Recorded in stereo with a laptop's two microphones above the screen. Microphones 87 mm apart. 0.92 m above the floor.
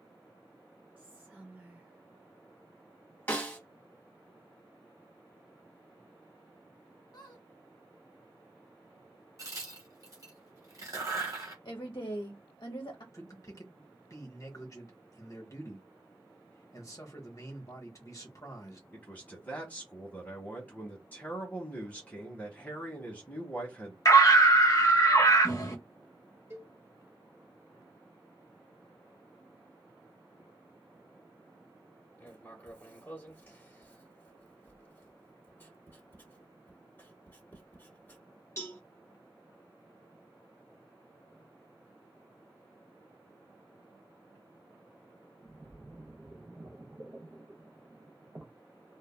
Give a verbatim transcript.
Summer. Every day, under the... Could the picket be negligent in their duty and suffer the main body to be surprised? It was to that school that I went when the terrible news came that Harry and his new wife had... Here's marker opening and closing.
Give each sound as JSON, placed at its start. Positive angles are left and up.
{"t": 1.0, "sound": "whispering", "side_deg": -20, "distance_m": 0.6}
{"t": 3.3, "sound": "a snare drum", "side_deg": 20, "distance_m": 1.5}
{"t": 7.1, "sound": "a squeak", "side_deg": 50, "distance_m": 0.7}
{"t": 9.4, "sound": "a crack", "side_deg": -40, "distance_m": 1.0}
{"t": 11.7, "sound": "a woman speaking", "side_deg": 55, "distance_m": 0.8}
{"t": 13.1, "sound": "a man speaking", "side_deg": 40, "distance_m": 1.1}
{"t": 18.9, "sound": "a man speaking", "side_deg": 15, "distance_m": 1.0}
{"t": 24.1, "sound": "a scream", "side_deg": 40, "distance_m": 1.0}
{"t": 26.5, "sound": "a cowbell", "side_deg": -30, "distance_m": 1.3}
{"t": 32.2, "sound": "writing", "side_deg": 25, "distance_m": 1.2}
{"t": 38.6, "sound": "a cowbell", "side_deg": 30, "distance_m": 1.4}
{"t": 45.4, "sound": "a splash", "side_deg": -15, "distance_m": 0.6}